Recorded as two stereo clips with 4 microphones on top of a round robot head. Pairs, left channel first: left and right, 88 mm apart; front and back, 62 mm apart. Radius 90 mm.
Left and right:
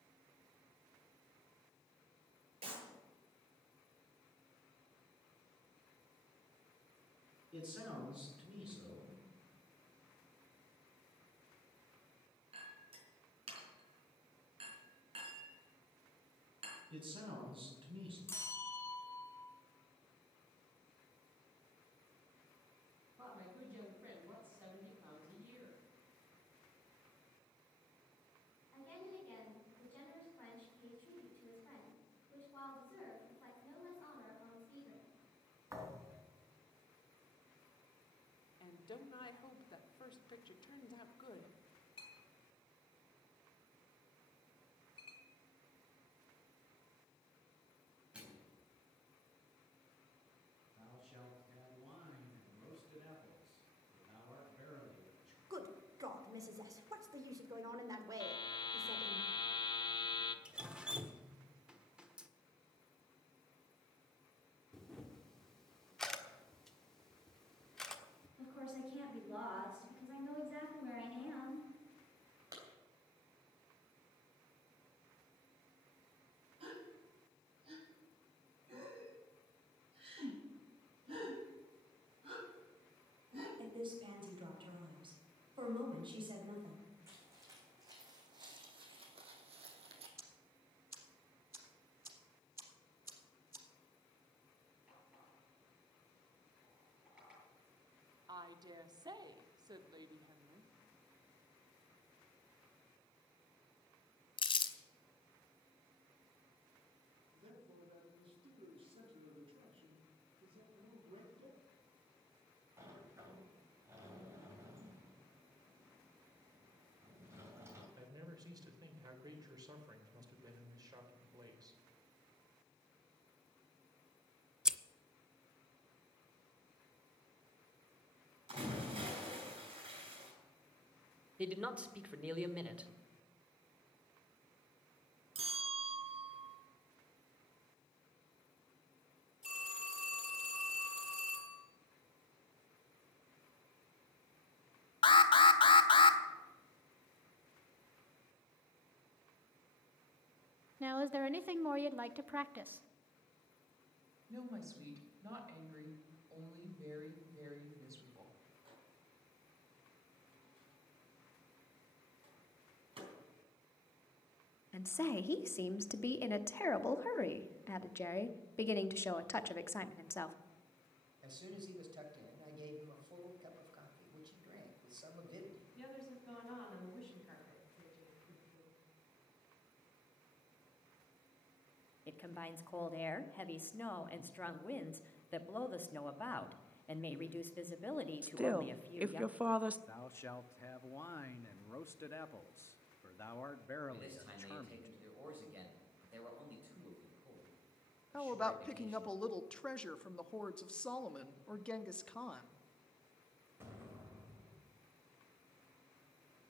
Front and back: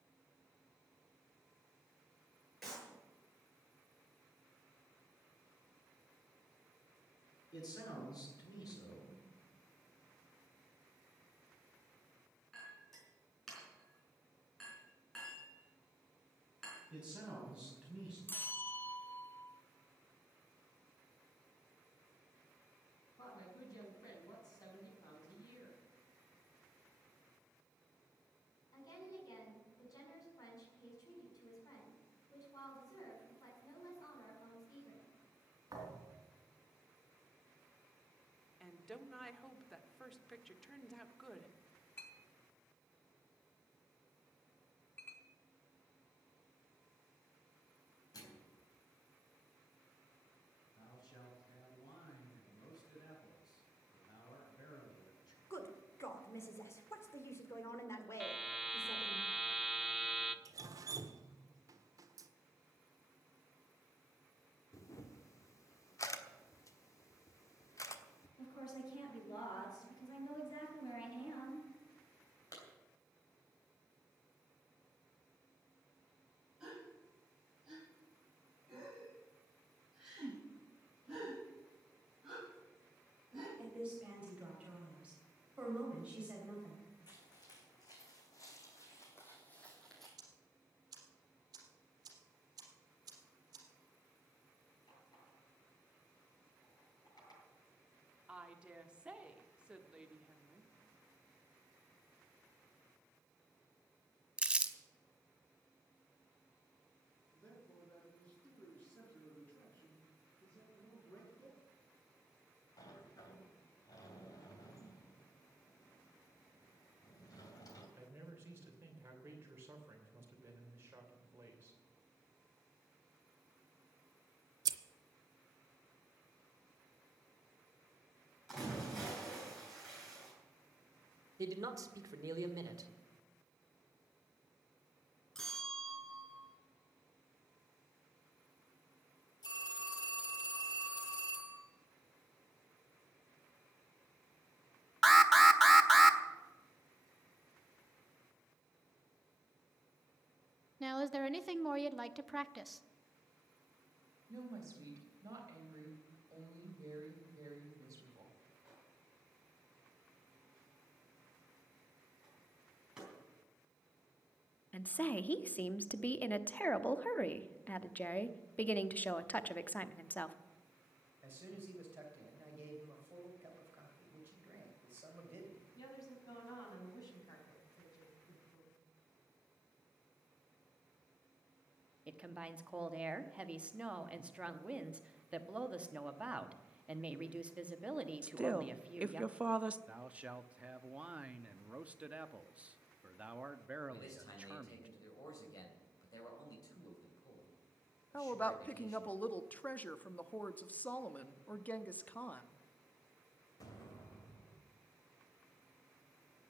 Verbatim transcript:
It sounds to me so. It sounds to me so. But my good young friend, what's seventy pounds a year? Again and again, the generous French pays tribute to his friend, which, while deserved, reflects no less honor upon his speaker. And don't I hope that first picture turns out good? Thou shalt add wine and roasted apples, for thou art verily rich. Good God, Missus S., what's the use of going on in that way? He said in... Of course, I can't be lost, because I know exactly where I am. At this, Pansy dropped her arms. For a moment, she said nothing. I dare say, said Lady Henry. Therefore, that particular center of attraction is at the old red book. I've never ceased to think how great your sufferings must have been in this shocking place. They did not speak for nearly a minute. Now, is there anything more you'd like to practice? No, my sweet, not angry, only very, very miserable. And say, he seems to be in a terrible hurry, added Jerry, beginning to show a touch of excitement himself. As soon as he was tucked in, I gave him a full cup of coffee, which he drank with some avidity. The others have gone on on the wishing carpet. It combines cold air, heavy snow, and strong winds that blow the snow about, and may reduce visibility to Still, only a few if young... your father's... Thou shalt have wine and roasted apples. For thou art verily this time charming. They had taken to their oars again, but there were only two of them pulled. How sure about picking up a little treasure from the hoards of Solomon or Genghis Khan?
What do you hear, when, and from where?
2.6 s a clap: 90° right, 7.5 m
7.5 s a man speaking: 10° right, 7.5 m
12.5 s a clink: 85° right, 4.5 m
16.9 s a man speaking: 105° right, 5.5 m
18.3 s a bell: 40° left, 1.3 m
23.2 s a woman speaking: 20° right, 6.5 m
28.7 s a woman speaking: 20° left, 6.5 m
35.7 s a thud: 145° right, 3 m
38.6 s a woman speaking: 85° left, 1.6 m
42.0 s a clink: 55° left, 4.5 m
48.1 s a microwave: 10° right, 4 m
50.8 s a man speaking: 5° right, 6.5 m
55.5 s a woman speaking: 45° right, 2 m
58.2 s a buzzer: 90° left, 1.2 m
60.5 s dripping: 170° right, 1.3 m
64.7 s a camera shutter: 5° left, 1.4 m
68.4 s a woman speaking: 5° right, 7.5 m
72.5 s a clap: 35° right, 4 m
76.6 s a gasp: 100° right, 6.5 m
83.6 s a woman speaking: 110° right, 3.5 m
87.1 s footsteps: 25° right, 3 m; by 90.1 s 90° right, 1.8 m
90.2 s ticking: 150° right, 3.5 m
94.9 s a running tap: 10° right, 8 m
98.3 s a woman speaking: 110° right, 1.3 m
104.4 s crumpling: 105° left, 2 m
107.3 s a man speaking: 70° right, 6.5 m
112.8 s a sliding door: 30° right, 2.5 m
118.0 s a man speaking: 130° right, 3 m
124.7 s scissors: 170° right, 0.6 m
128.5 s a splash: 90° right, 7.5 m
131.4 s a man speaking: 165° right, 1.7 m
135.3 s a bell: 85° right, 1.5 m
139.4 s a phone ringing: 5° right, 8 m
145.0 s an alarm: 85° left, 1.5 m
150.8 s a woman speaking: 90° right, 0.7 m
154.3 s a woman speaking: 140° right, 3.5 m
158.7 s a microwave: 100° right, 3.5 m
164.7 s a woman speaking: 45° left, 0.8 m
171.2 s a man speaking: 120° right, 3 m
175.8 s a woman speaking: 5° left, 5 m
182.1 s a woman speaking: 130° left, 1.2 m
188.2 s a woman speaking: 140° right, 0.6 m
189.9 s a man speaking: 125° left, 0.7 m
193.9 s a man speaking: 20° right, 3 m
198.1 s a woman speaking: 25° left, 0.9 m
203.6 s an explosion: 25° right, 2.5 m